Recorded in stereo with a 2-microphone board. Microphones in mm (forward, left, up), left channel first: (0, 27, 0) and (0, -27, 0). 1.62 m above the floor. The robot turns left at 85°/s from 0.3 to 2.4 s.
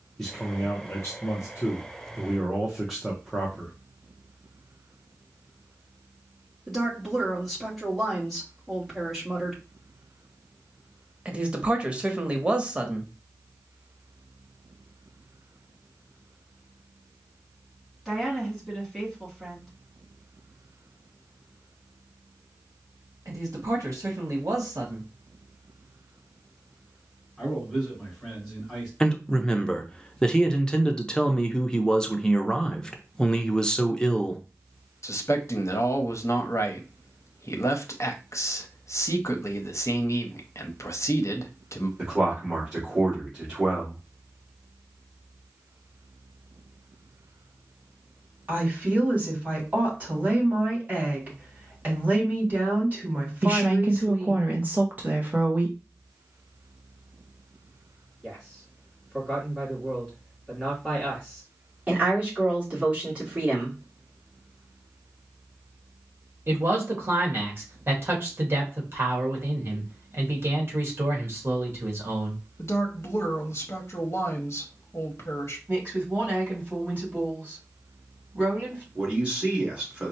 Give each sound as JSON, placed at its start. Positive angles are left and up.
{"t": 0.2, "sound": "a man speaking", "azimuth_deg": 175, "distance_m": 0.8}
{"t": 6.7, "sound": "a woman speaking", "side_deg": -5, "distance_m": 3.0}
{"t": 11.2, "sound": "a man speaking", "side_deg": -20, "distance_m": 0.8}
{"t": 18.1, "sound": "a woman speaking", "side_deg": -5, "distance_m": 2.5}
{"t": 23.2, "sound": "a man speaking", "side_deg": -75, "distance_m": 1.1}
{"t": 27.4, "sound": "a man speaking", "side_deg": -15, "distance_m": 2.5}
{"t": 29.0, "sound": "a man speaking", "side_deg": 15, "distance_m": 0.6}
{"t": 35.0, "sound": "a man speaking", "side_deg": 65, "distance_m": 0.7}
{"t": 42.0, "sound": "a man speaking", "side_deg": -15, "distance_m": 2.0}
{"t": 48.5, "sound": "a woman speaking", "side_deg": -30, "distance_m": 3.0}
{"t": 53.4, "sound": "a woman speaking", "side_deg": -35, "distance_m": 0.6}
{"t": 58.2, "sound": "a man speaking", "side_deg": -5, "distance_m": 2.5}
{"t": 61.9, "sound": "a woman speaking", "side_deg": -25, "distance_m": 1.9}
{"t": 66.5, "sound": "a man speaking", "side_deg": -45, "distance_m": 1.4}
{"t": 72.6, "sound": "a woman speaking", "side_deg": 55, "distance_m": 0.8}
{"t": 75.7, "sound": "a woman speaking", "side_deg": -35, "distance_m": 2.0}
{"t": 79.0, "sound": "a man speaking", "side_deg": -20, "distance_m": 1.8}